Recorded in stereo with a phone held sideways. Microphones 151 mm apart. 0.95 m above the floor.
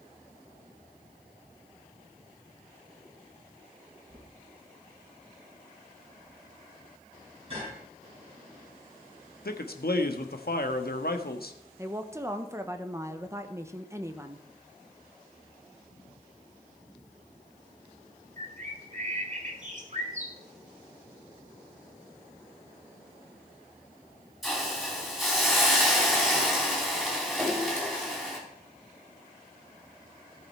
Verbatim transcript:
Thickets blaze with the fire of their rifles. They walked along for about a mile without meeting anyone.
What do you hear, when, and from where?
4.1 s knocking: 40° right (ahead or behind), 6.5 m
9.4 s a man speaking: 80° left, 1.2 m
11.8 s a woman speaking: 15° right (ahead or behind), 0.9 m
18.4 s a bird: 50° right (ahead or behind), 2.5 m
24.4 s a hiss: centre (ahead or behind), 4 m
27.4 s a splash: 5° left (ahead or behind), 3.5 m